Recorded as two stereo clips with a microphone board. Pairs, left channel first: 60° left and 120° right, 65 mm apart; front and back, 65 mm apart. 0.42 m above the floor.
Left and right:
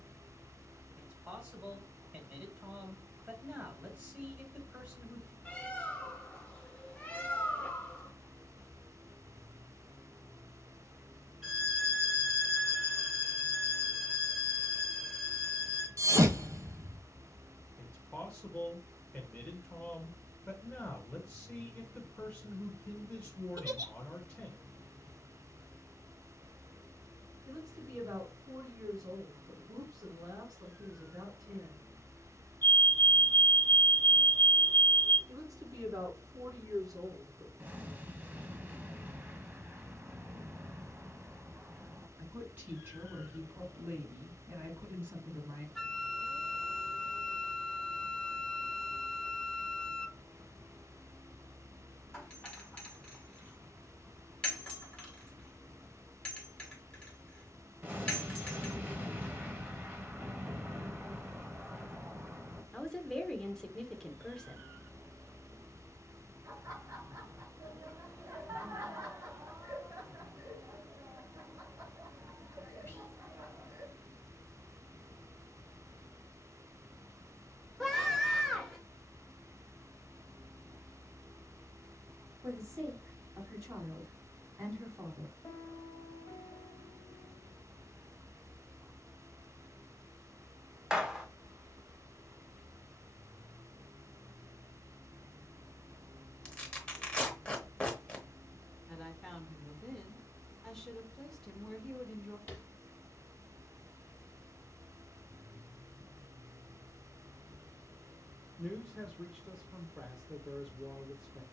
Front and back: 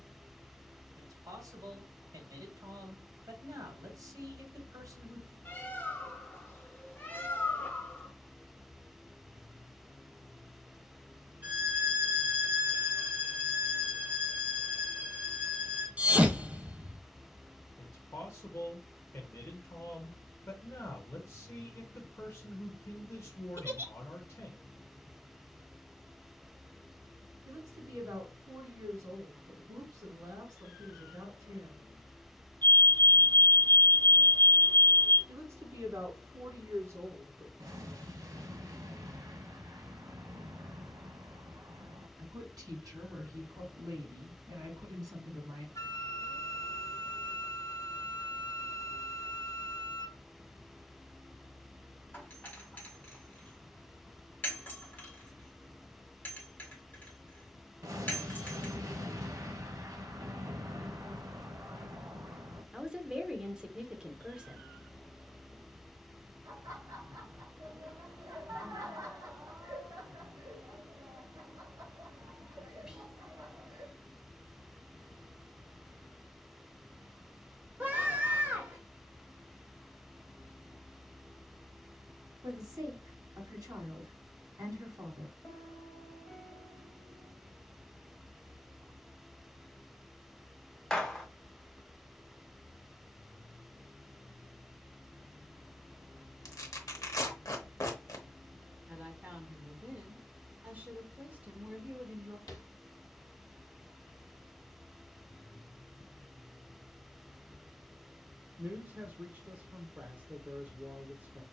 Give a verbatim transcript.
It's possible. Admitted Tom. But now, let's see if the person who... It's possible. Admitted Tom. But now, let's see if the person who pinned this warning on our tank... He looks to be about forty years old, but whoops and laughs like he was about ten. He looks to be about forty years old, but... I put teacher where he put lady, and I put in something of my... I was a very insignificant person. For the sake of her child and her father. Had I found him within, I should have placed him where he would enjoy... News has reached us from France that there is war with Spain.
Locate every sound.
1.0 s a man speaking: straight behind, 1.9 m
5.5 s a bird: 20° left, 0.8 m
11.4 s a violin: 165° left, 1.5 m
16.0 s a thud: 115° right, 0.6 m
17.8 s a man speaking: straight ahead, 1.1 m
23.6 s a giggle: 130° right, 0.7 m
27.4 s a woman speaking: 145° right, 2.5 m
32.6 s a fire alarm: 25° left, 2 m
35.3 s a woman speaking: 140° right, 2.5 m
37.6 s an explosion: 175° left, 0.8 m
42.2 s a woman speaking: 175° right, 3.5 m
45.8 s a flute: 20° right, 0.5 m
52.1 s a doorbell: 5° left, 1.5 m
57.8 s an explosion: straight behind, 1.1 m
62.7 s a woman speaking: 120° left, 0.8 m
66.4 s laughter: 165° right, 2.5 m
72.8 s whispering: 100° left, 1.2 m
77.8 s a scream: 145° left, 1.4 m
82.4 s a woman speaking: 160° right, 3 m
85.4 s a piano: 40° left, 1.2 m
90.9 s a gunshot: 60° right, 0.9 m
96.5 s tearing paper: 10° right, 1.1 m
98.9 s a woman speaking: 140° left, 1.0 m
102.5 s tapping: straight ahead, 1.4 m
108.6 s a man speaking: 160° left, 0.8 m